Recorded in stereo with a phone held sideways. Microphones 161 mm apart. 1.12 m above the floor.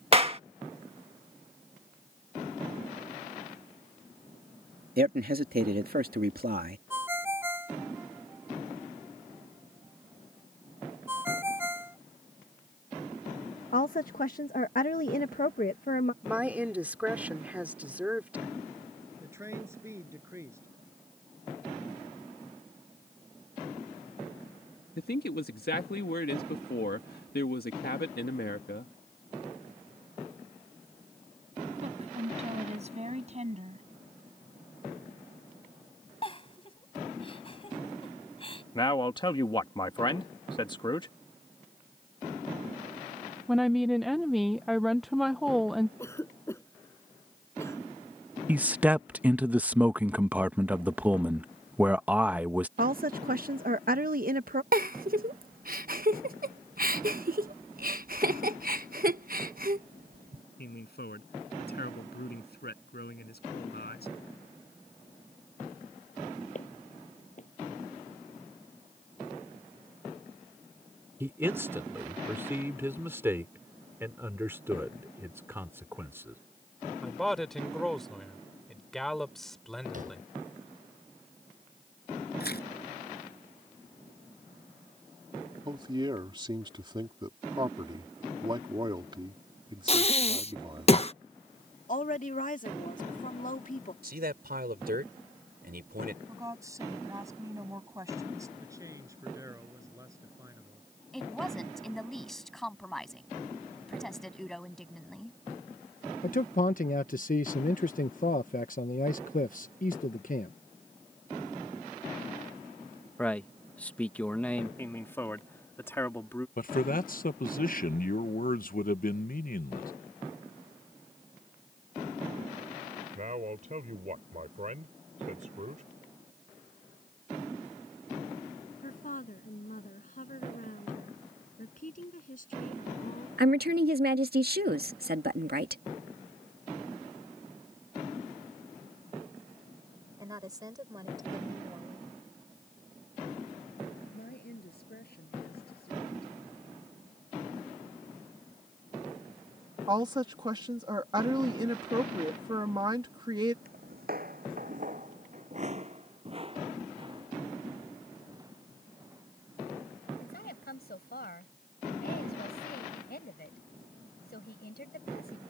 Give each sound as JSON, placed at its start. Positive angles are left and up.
{"t": 0.1, "sound": "a clap", "side_deg": -40}
{"t": 5.0, "sound": "a man speaking", "side_deg": -70}
{"t": 6.9, "sound": "a ringtone", "side_deg": -15}
{"t": 13.7, "sound": "a woman speaking", "side_deg": 60}
{"t": 16.2, "sound": "a woman speaking", "side_deg": -10}
{"t": 19.2, "sound": "a man speaking", "side_deg": -15}
{"t": 25.0, "sound": "a man speaking", "side_deg": 80}
{"t": 31.8, "sound": "a woman speaking", "side_deg": -45}
{"t": 36.2, "sound": "a giggle", "side_deg": 35}
{"t": 38.8, "sound": "a man speaking", "side_deg": 30}
{"t": 43.5, "sound": "a woman speaking", "side_deg": 0}
{"t": 46.0, "sound": "a cough", "side_deg": 15}
{"t": 48.5, "sound": "a man speaking", "side_deg": -10}
{"t": 52.8, "sound": "a woman speaking", "side_deg": -65}
{"t": 54.7, "sound": "a giggle", "side_deg": -65}
{"t": 60.6, "sound": "a man speaking", "side_deg": 85}
{"t": 66.5, "sound": "footsteps", "side_deg": 50}
{"t": 71.2, "sound": "a man speaking", "side_deg": -15}
{"t": 77.0, "sound": "a man speaking", "side_deg": 0}
{"t": 79.9, "sound": "a thud", "side_deg": -55}
{"t": 82.4, "sound": "tearing paper", "side_deg": 85}
{"t": 85.7, "sound": "a man speaking", "side_deg": -30}
{"t": 89.9, "sound": "breathing", "side_deg": 40}
{"t": 91.9, "sound": "a woman speaking", "side_deg": 55}
{"t": 94.0, "sound": "a man speaking", "side_deg": -75}
{"t": 96.3, "sound": "a woman speaking", "side_deg": -20}
{"t": 98.6, "sound": "a man speaking", "side_deg": -20}
{"t": 101.1, "sound": "a woman speaking", "side_deg": 0}
{"t": 106.2, "sound": "a man speaking", "side_deg": 60}
{"t": 113.2, "sound": "a man speaking", "side_deg": 10}
{"t": 114.8, "sound": "a man speaking", "side_deg": 15}
{"t": 116.6, "sound": "a man speaking", "side_deg": 60}
{"t": 123.2, "sound": "a man speaking", "side_deg": -55}
{"t": 128.8, "sound": "a woman speaking", "side_deg": 55}
{"t": 133.4, "sound": "a woman speaking", "side_deg": -80}
{"t": 140.2, "sound": "a woman speaking", "side_deg": -25}
{"t": 144.1, "sound": "a woman speaking", "side_deg": 85}
{"t": 149.9, "sound": "a woman speaking", "side_deg": -30}
{"t": 153.7, "sound": "footsteps", "side_deg": -70}
{"t": 160.2, "sound": "a woman speaking", "side_deg": 80}